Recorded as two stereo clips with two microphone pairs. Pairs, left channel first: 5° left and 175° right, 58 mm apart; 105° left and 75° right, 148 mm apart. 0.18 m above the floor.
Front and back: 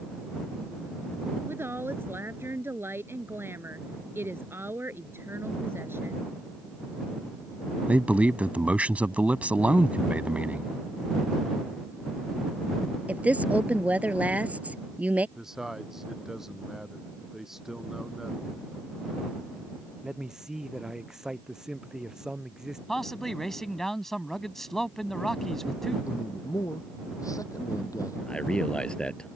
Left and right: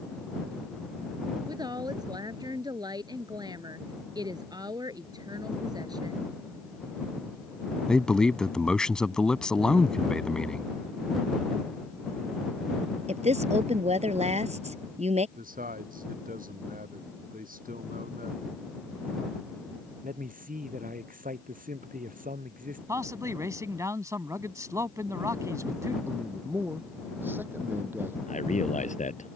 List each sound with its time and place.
1.5 s a woman speaking: 135° right
7.9 s a man speaking: straight behind
13.1 s a woman speaking: 115° right
15.4 s a man speaking: 95° right
20.0 s a man speaking: 95° right
22.9 s a man speaking: 70° right
26.1 s a man speaking: straight ahead
28.3 s a man speaking: 75° left